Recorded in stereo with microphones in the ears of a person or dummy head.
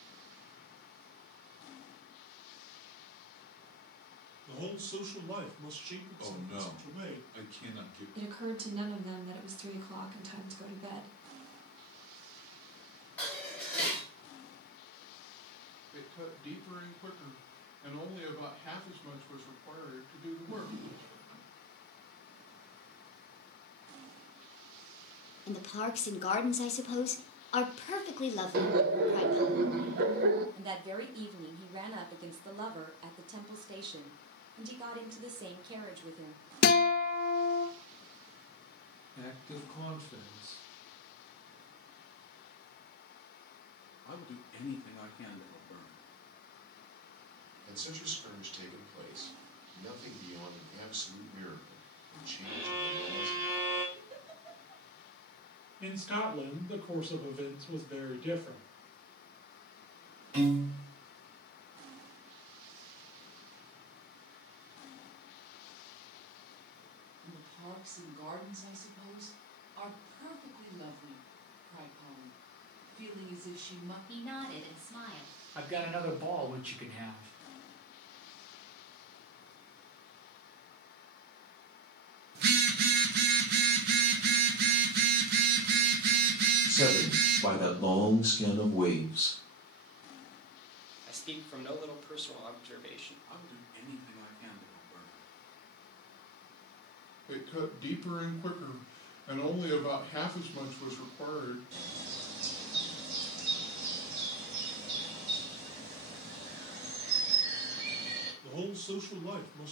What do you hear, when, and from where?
4.5 s a man speaking: 5° right (ahead or behind), 1.9 m; by 7.2 s 35° right (ahead or behind), 2.5 m
6.2 s a man speaking: 35° right (ahead or behind), 2.5 m
8.2 s a woman speaking: 25° right (ahead or behind), 0.8 m
13.2 s dishes clattering: 15° left (ahead or behind), 1.6 m
15.9 s a man speaking: 5° left (ahead or behind), 2.5 m
20.5 s a drawer: 25° right (ahead or behind), 1.9 m
25.5 s a woman speaking: 40° left (ahead or behind), 0.5 m
28.5 s laughter: 50° right (ahead or behind), 0.7 m
30.6 s a woman speaking: 25° right (ahead or behind), 0.6 m
36.6 s a guitar: 60° left (ahead or behind), 0.6 m
39.1 s a man speaking: 20° left (ahead or behind), 1.8 m
44.0 s a man speaking: 45° left (ahead or behind), 0.6 m
47.6 s a man speaking: 30° right (ahead or behind), 2.5 m
52.4 s a violin: 15° right (ahead or behind), 1.2 m
54.0 s a giggle: 35° right (ahead or behind), 2.5 m
55.8 s a man speaking: centre (ahead or behind), 2 m
60.3 s a piano: 40° right (ahead or behind), 1.5 m
67.2 s a woman speaking: 40° right (ahead or behind), 2.5 m
74.1 s a woman speaking: 10° left (ahead or behind), 1.9 m
75.5 s a man speaking: 15° right (ahead or behind), 1.2 m
82.3 s a phone buzzing: 45° right (ahead or behind), 0.7 m
86.7 s a man speaking: 5° left (ahead or behind), 1.1 m
91.1 s a man speaking: 5° left (ahead or behind), 1.1 m
93.3 s a man speaking: 10° right (ahead or behind), 2.5 m
97.3 s a man speaking: 20° left (ahead or behind), 1.3 m
101.7 s a bird: 35° right (ahead or behind), 2.5 m
108.4 s a man speaking: 15° right (ahead or behind), 2 m